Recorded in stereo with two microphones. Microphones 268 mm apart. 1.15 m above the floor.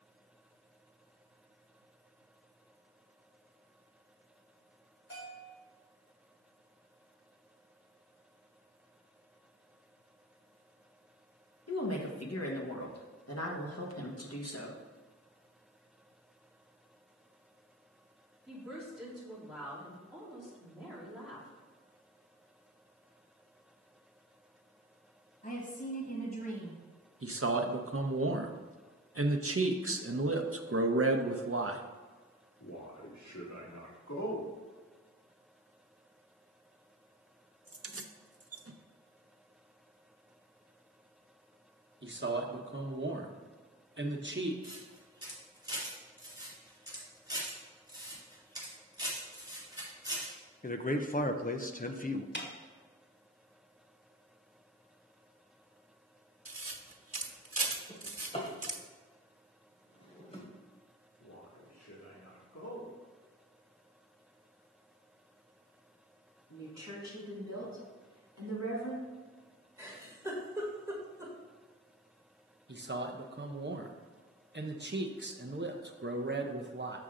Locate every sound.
5.1 s a bell: 45° left (ahead or behind), 3 m
11.7 s a woman speaking: 60° left (ahead or behind), 1.3 m
18.5 s a woman speaking: 5° right (ahead or behind), 2.5 m
25.4 s a woman speaking: 30° left (ahead or behind), 1.0 m
27.2 s a man speaking: 55° right (ahead or behind), 0.6 m
32.6 s a man speaking: 80° left, 2 m
37.7 s keys jangling: 55° right (ahead or behind), 0.6 m
42.0 s a man speaking: 40° right (ahead or behind), 0.9 m
44.6 s a camera shutter: 15° right (ahead or behind), 2.5 m
50.6 s a man speaking: 30° left (ahead or behind), 0.5 m
52.4 s a snare drum: 40° left (ahead or behind), 1.0 m
56.5 s a camera shutter: 55° right (ahead or behind), 1.1 m
57.9 s a drawer: 20° left (ahead or behind), 1.7 m
61.2 s a man speaking: 65° left (ahead or behind), 1.5 m
66.5 s a woman speaking: 80° left, 3 m
69.8 s a giggle: 10° right (ahead or behind), 1.5 m
72.7 s a man speaking: 40° right (ahead or behind), 0.6 m